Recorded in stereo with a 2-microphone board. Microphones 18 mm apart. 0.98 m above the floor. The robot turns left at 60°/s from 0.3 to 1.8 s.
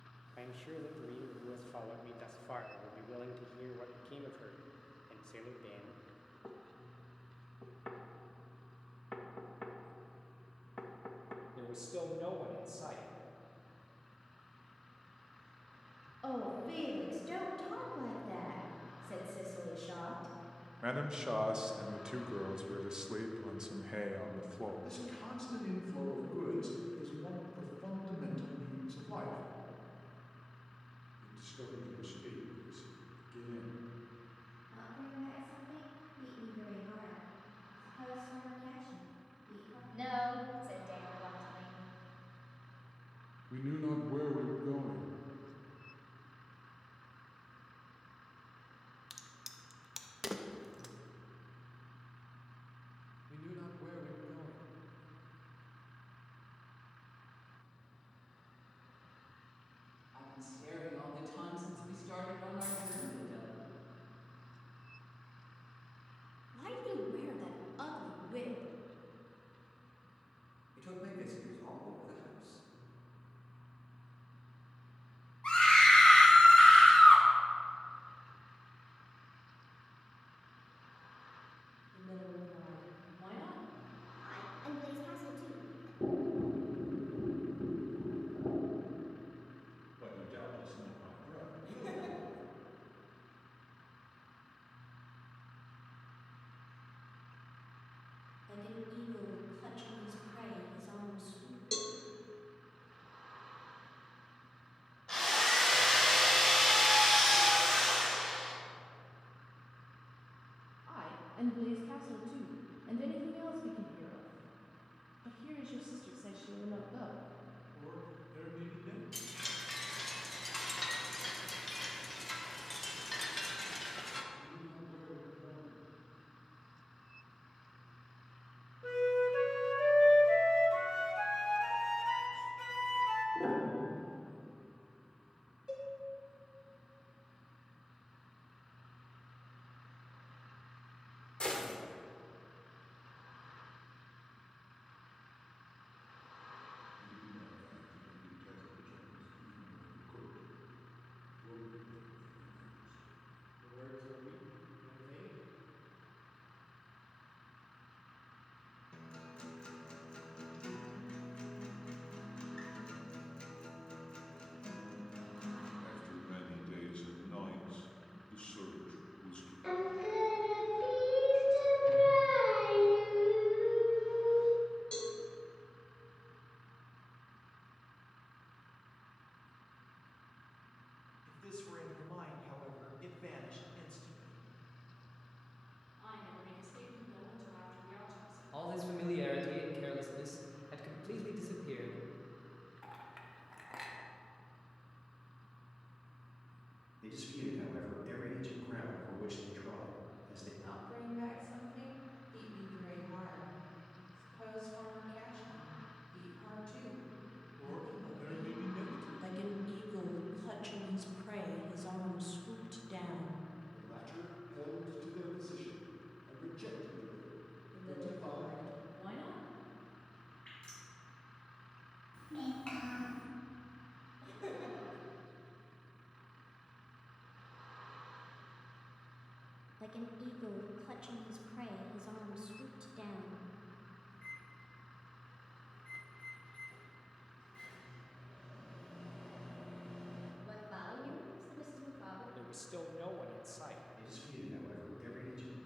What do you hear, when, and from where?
0.4 s a man speaking: 170° right, 0.6 m; by 6.0 s 105° left, 0.6 m
6.4 s knocking: 50° left (ahead or behind), 0.6 m
11.6 s a man speaking: 35° right (ahead or behind), 0.7 m
16.2 s a woman speaking: 10° left (ahead or behind), 1.0 m
20.8 s a man speaking: 45° right (ahead or behind), 0.6 m
24.8 s a man speaking: 35° left (ahead or behind), 1.6 m
31.2 s a man speaking: 5° right (ahead or behind), 1.9 m
34.7 s a woman speaking: 30° left (ahead or behind), 1.8 m
39.9 s a woman speaking: 55° right (ahead or behind), 1.6 m
43.5 s a man speaking: 40° right (ahead or behind), 0.6 m
49.1 s a crack: 20° right (ahead or behind), 0.5 m
53.3 s a man speaking: 20° right (ahead or behind), 0.9 m
60.1 s a woman speaking: 5° left (ahead or behind), 3 m
62.6 s a dropped coin: 35° right (ahead or behind), 2 m
66.5 s a woman speaking: 15° right (ahead or behind), 1.2 m
70.8 s a man speaking: centre (ahead or behind), 2 m
75.4 s a scream: 80° left, 1.6 m
81.9 s a woman speaking: 45° left (ahead or behind), 2.5 m
84.2 s a woman speaking: 25° right (ahead or behind), 1.5 m
86.0 s tapping: 55° right (ahead or behind), 2.5 m
90.0 s a man speaking: 65° right (ahead or behind), 1.8 m
91.6 s laughter: 5° right (ahead or behind), 1.5 m
98.5 s a woman speaking: 5° right (ahead or behind), 2.5 m
101.7 s a cowbell: 20° left (ahead or behind), 0.7 m
105.1 s a drill: 35° left (ahead or behind), 3 m
110.9 s a woman speaking: 55° right (ahead or behind), 0.7 m
117.7 s a man speaking: 55° right (ahead or behind), 2 m
119.1 s a chime: 5° left (ahead or behind), 0.8 m
124.3 s a man speaking: 80° left, 3 m
128.8 s a flute: 5° left (ahead or behind), 0.9 m
133.3 s a piano: 15° right (ahead or behind), 1.3 m
135.7 s a cowbell: 50° right (ahead or behind), 1.7 m
141.4 s a gunshot: 65° left (ahead or behind), 1.0 m
147.0 s a man speaking: 85° right, 2.5 m
153.6 s a man speaking: 55° right (ahead or behind), 1.8 m
158.9 s a guitar: 60° left (ahead or behind), 0.8 m
165.8 s a man speaking: 80° left, 1.0 m
169.6 s singing: 30° right (ahead or behind), 1.0 m
174.9 s a cowbell: 65° left (ahead or behind), 1.5 m
181.3 s a man speaking: 70° left (ahead or behind), 1.6 m
186.0 s a woman speaking: 10° left (ahead or behind), 3.5 m
188.5 s a man speaking: centre (ahead or behind), 1.0 m
192.8 s a clink: 20° right (ahead or behind), 0.9 m
197.0 s a man speaking: 15° right (ahead or behind), 1.9 m
200.6 s a woman speaking: 65° left (ahead or behind), 3 m
207.6 s a man speaking: 15° left (ahead or behind), 1.2 m
209.2 s a woman speaking: 5° right (ahead or behind), 1.2 m
213.7 s a man speaking: 30° left (ahead or behind), 1.3 m
217.7 s a woman speaking: 20° right (ahead or behind), 1.1 m
220.4 s dripping: 60° left (ahead or behind), 3 m
222.1 s a child speaking: 60° left (ahead or behind), 2 m
224.2 s laughter: 25° right (ahead or behind), 2 m
229.8 s a woman speaking: 55° right (ahead or behind), 0.7 m
234.1 s a microwave: 70° left (ahead or behind), 2.5 m
240.4 s a woman speaking: 35° right (ahead or behind), 2 m
242.3 s a man speaking: 15° left (ahead or behind), 0.5 m
244.0 s a man speaking: 45° right (ahead or behind), 2.5 m